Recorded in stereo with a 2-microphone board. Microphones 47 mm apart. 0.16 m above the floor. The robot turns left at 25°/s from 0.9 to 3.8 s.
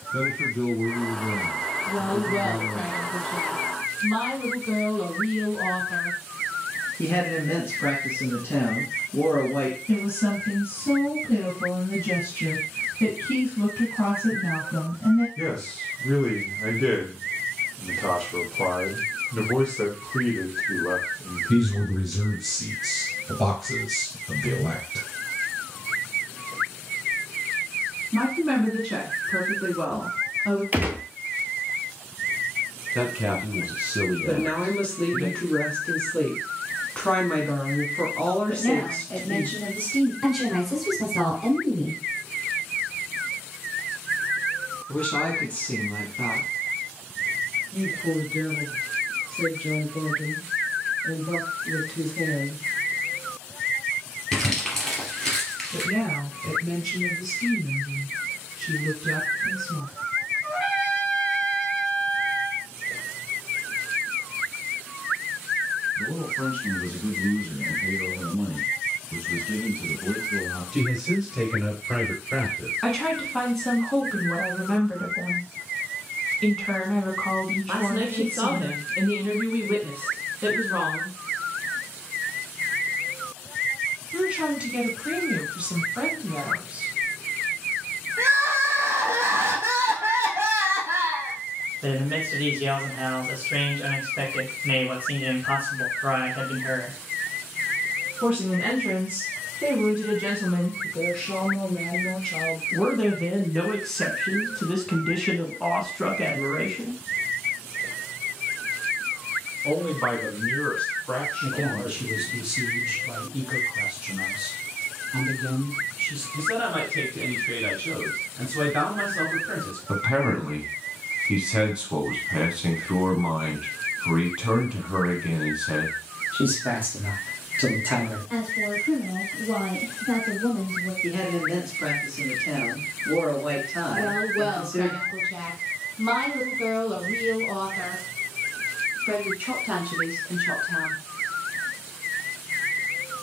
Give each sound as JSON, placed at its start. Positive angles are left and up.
{"t": 0.1, "sound": "a man speaking", "side_deg": 10, "distance_m": 1.1}
{"t": 1.9, "sound": "a woman speaking", "azimuth_deg": 40, "distance_m": 2.0}
{"t": 7.0, "sound": "a man speaking", "side_deg": 40, "distance_m": 1.5}
{"t": 9.9, "sound": "a woman speaking", "side_deg": 50, "distance_m": 2.5}
{"t": 15.4, "sound": "a man speaking", "side_deg": 10, "distance_m": 1.9}
{"t": 21.5, "sound": "a man speaking", "side_deg": 0, "distance_m": 2.5}
{"t": 28.1, "sound": "a woman speaking", "side_deg": 0, "distance_m": 1.7}
{"t": 30.7, "sound": "a gunshot", "side_deg": -35, "distance_m": 0.7}
{"t": 33.0, "sound": "a man speaking", "side_deg": -30, "distance_m": 1.3}
{"t": 34.3, "sound": "a woman speaking", "side_deg": 20, "distance_m": 1.4}
{"t": 38.5, "sound": "a woman speaking", "side_deg": 30, "distance_m": 1.8}
{"t": 40.2, "sound": "a woman speaking", "side_deg": -5, "distance_m": 2.5}
{"t": 44.9, "sound": "a woman speaking", "side_deg": 20, "distance_m": 1.3}
{"t": 47.7, "sound": "a woman speaking", "side_deg": 5, "distance_m": 1.8}
{"t": 54.3, "sound": "crumpling", "side_deg": 5, "distance_m": 2.5}
{"t": 55.7, "sound": "a woman speaking", "side_deg": 0, "distance_m": 2.5}
{"t": 60.4, "sound": "a trumpet", "side_deg": 0, "distance_m": 2.5}
{"t": 66.0, "sound": "a man speaking", "side_deg": -30, "distance_m": 2.0}
{"t": 70.7, "sound": "a man speaking", "side_deg": -5, "distance_m": 1.8}
{"t": 72.8, "sound": "a woman speaking", "side_deg": 5, "distance_m": 1.4}
{"t": 77.7, "sound": "a woman speaking", "side_deg": -50, "distance_m": 1.5}
{"t": 84.1, "sound": "a woman speaking", "side_deg": -25, "distance_m": 1.1}
{"t": 88.2, "sound": "crying", "side_deg": -60, "distance_m": 1.5}
{"t": 91.8, "sound": "a man speaking", "side_deg": -35, "distance_m": 2.0}
{"t": 98.2, "sound": "a woman speaking", "side_deg": -25, "distance_m": 1.5}
{"t": 100.8, "sound": "a woman speaking", "side_deg": 10, "distance_m": 1.9}
{"t": 102.7, "sound": "a man speaking", "side_deg": 5, "distance_m": 1.2}
{"t": 109.6, "sound": "a man speaking", "side_deg": 20, "distance_m": 1.4}
{"t": 111.4, "sound": "a man speaking", "side_deg": -20, "distance_m": 1.8}
{"t": 116.3, "sound": "a man speaking", "side_deg": -50, "distance_m": 2.5}
{"t": 119.9, "sound": "a man speaking", "side_deg": -20, "distance_m": 1.1}
{"t": 126.3, "sound": "a man speaking", "side_deg": -40, "distance_m": 1.9}
{"t": 128.3, "sound": "a woman speaking", "side_deg": -10, "distance_m": 1.6}
{"t": 131.0, "sound": "a man speaking", "side_deg": -10, "distance_m": 1.7}
{"t": 133.9, "sound": "a woman speaking", "side_deg": -5, "distance_m": 1.9}
{"t": 139.1, "sound": "a woman speaking", "side_deg": -30, "distance_m": 1.4}